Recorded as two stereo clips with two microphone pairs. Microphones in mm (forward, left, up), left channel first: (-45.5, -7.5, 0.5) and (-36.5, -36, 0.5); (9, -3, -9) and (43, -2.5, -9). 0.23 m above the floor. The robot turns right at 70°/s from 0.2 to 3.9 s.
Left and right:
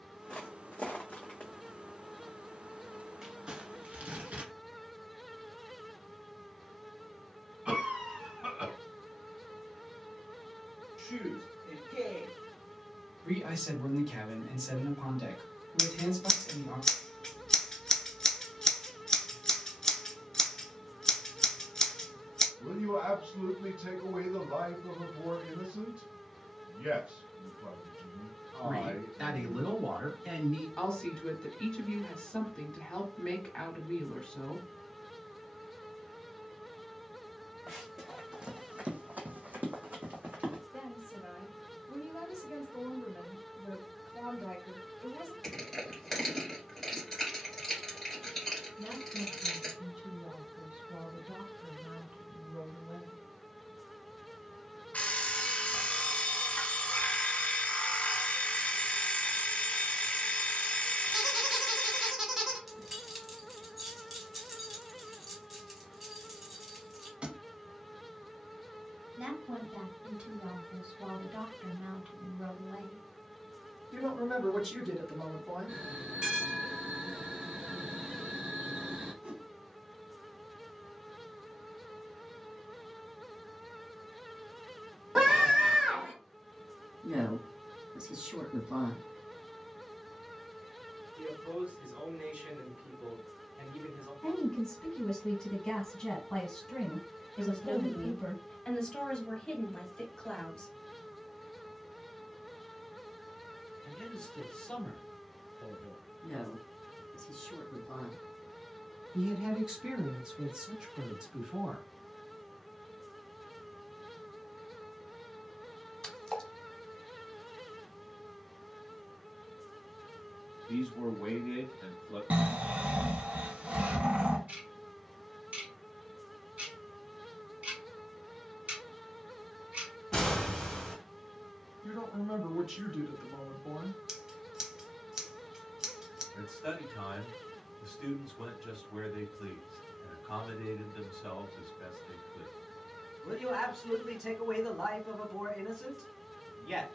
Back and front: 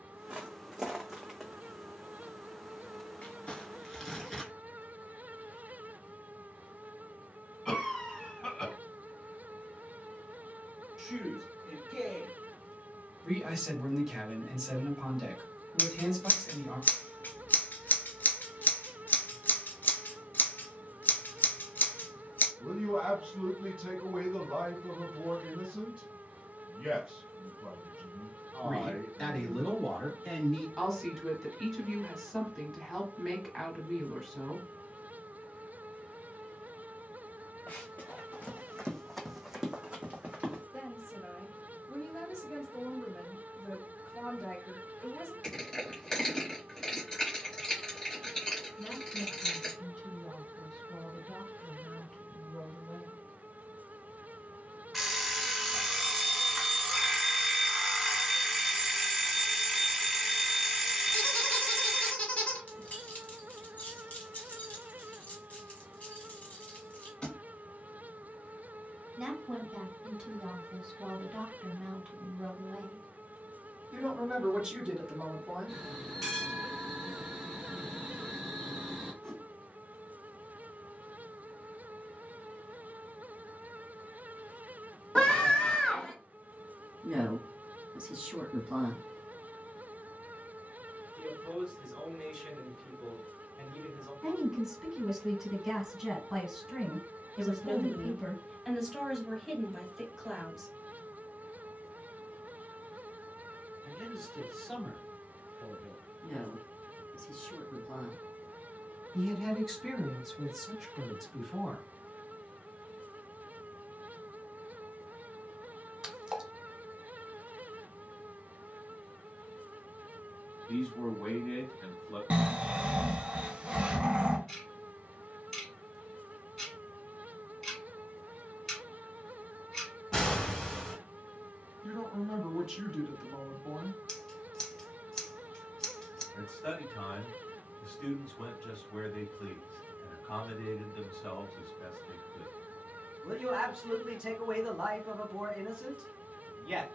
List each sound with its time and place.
0.3 s footsteps: 55° left, 0.8 m; by 1.5 s 90° left, 0.8 m
3.2 s crumpling: 150° right, 0.9 m; by 4.5 s 100° right, 0.9 m
7.7 s a cough: 105° right, 2 m
11.0 s a man speaking: 10° left, 0.9 m
13.2 s a man speaking: 20° right, 1.4 m
15.8 s scissors: straight behind, 0.6 m
22.6 s a man speaking: 40° right, 1.9 m
28.6 s a man speaking: 125° right, 1.4 m
30.8 s a woman speaking: 100° left, 1.2 m
37.7 s running footsteps: 150° right, 1.1 m; by 40.6 s 40° right, 1.1 m
40.7 s a woman speaking: 130° right, 1.4 m
45.4 s crushing: straight behind, 1.5 m
48.8 s a woman speaking: 110° right, 1.9 m
54.9 s an alarm clock: 85° left, 0.6 m
61.1 s a squeak: 150° right, 1.2 m
62.7 s keys jangling: 155° right, 0.9 m
67.2 s a thud: 120° right, 0.7 m
69.2 s a woman speaking: 55° right, 1.9 m
73.9 s a woman speaking: 15° left, 1.5 m
75.7 s a bell: 90° right, 1.2 m
79.2 s a whoosh: 100° right, 0.6 m
85.2 s a scream: 125° right, 1.4 m
87.0 s a woman speaking: 25° right, 1.4 m
91.2 s a man speaking: 50° right, 1.4 m
94.2 s a woman speaking: 65° left, 1.6 m
97.4 s a woman speaking: 70° left, 1.1 m
103.8 s a man speaking: 115° left, 1.1 m
106.2 s a woman speaking: straight behind, 1.6 m
109.1 s a woman speaking: 90° right, 1.2 m
116.0 s a splash: 50° left, 0.8 m
120.7 s a man speaking: 155° right, 1.0 m
122.3 s snoring: 45° right, 0.5 m
124.5 s ticking: 100° right, 1.3 m
130.1 s an explosion: 150° left, 1.1 m
131.8 s a woman speaking: 20° right, 0.9 m
134.1 s scissors: 125° right, 0.6 m
136.3 s a man speaking: 155° right, 1.3 m
143.2 s a man speaking: straight ahead, 1.1 m